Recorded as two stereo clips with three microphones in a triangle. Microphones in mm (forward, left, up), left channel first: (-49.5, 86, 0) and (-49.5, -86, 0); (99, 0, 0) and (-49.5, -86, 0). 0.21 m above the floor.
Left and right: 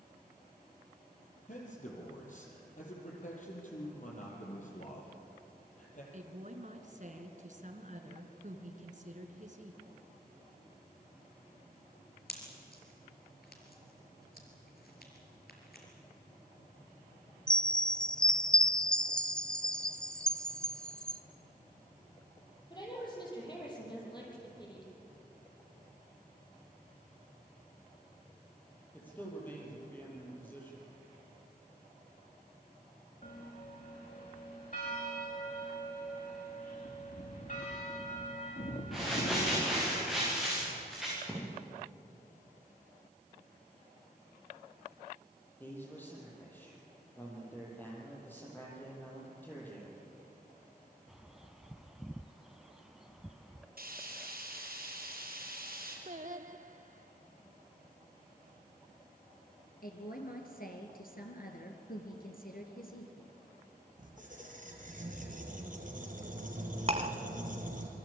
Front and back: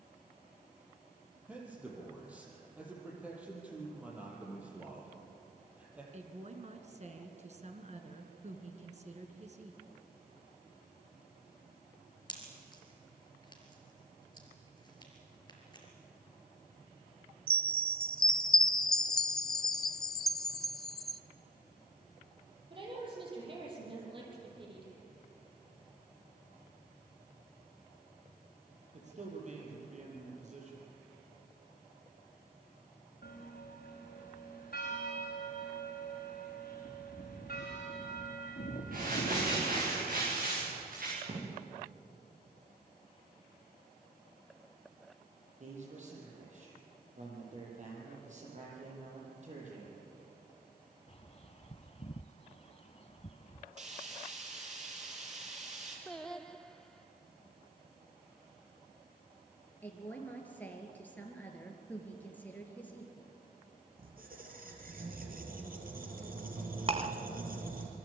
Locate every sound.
1.5 s a man speaking: 130° left, 6 m
6.1 s a woman speaking: 115° right, 2.5 m
12.3 s a pop: 90° left, 4.5 m
17.5 s a chime: 5° left, 0.7 m
22.7 s a woman speaking: 155° left, 7.5 m
28.9 s a man speaking: 170° left, 7 m
33.2 s a bell: 55° left, 6.5 m
38.9 s crumpling: straight behind, 10 m
45.6 s a man speaking: 170° left, 7.5 m
51.1 s a bird: 5° right, 0.6 m
53.8 s frying: 110° right, 5.5 m
56.1 s singing: 55° right, 1.1 m
59.8 s a woman speaking: 110° left, 3.5 m
64.0 s a squeak: 125° right, 3.5 m
66.9 s a clink: 115° right, 1.4 m